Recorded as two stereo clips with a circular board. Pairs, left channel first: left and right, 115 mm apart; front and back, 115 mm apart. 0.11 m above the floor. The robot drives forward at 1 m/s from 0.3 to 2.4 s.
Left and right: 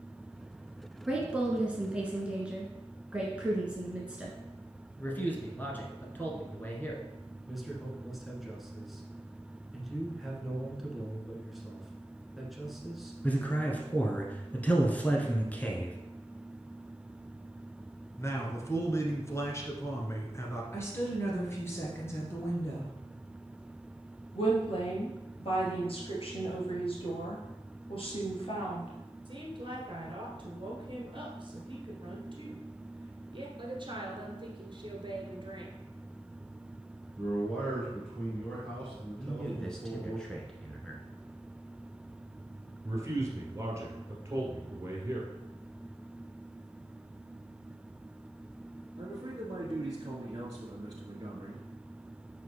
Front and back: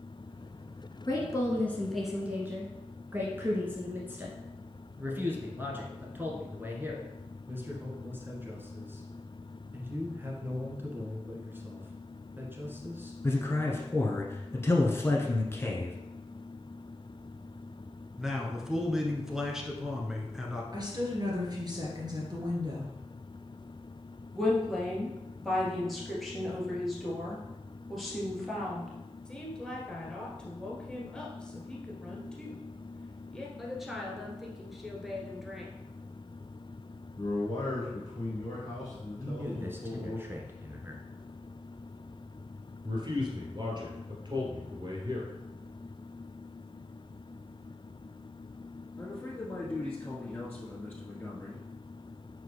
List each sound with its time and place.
1.1 s a woman speaking: 15° right, 1.6 m; by 4.3 s 150° right, 1.3 m
5.0 s a man speaking: 140° left, 1.3 m
7.5 s a man speaking: 175° right, 1.2 m
13.2 s a man speaking: 35° left, 1.1 m
18.2 s a man speaking: 100° left, 1.1 m
20.7 s a woman speaking: 150° left, 2 m
24.4 s a woman speaking: 90° left, 2.5 m
29.2 s a woman speaking: 80° right, 1.7 m
33.6 s a woman speaking: 95° right, 1.5 m
37.2 s a man speaking: 15° left, 1.5 m
39.2 s a man speaking: 165° left, 1.2 m
42.8 s a man speaking: 150° right, 1.8 m
49.0 s a man speaking: 60° right, 1.3 m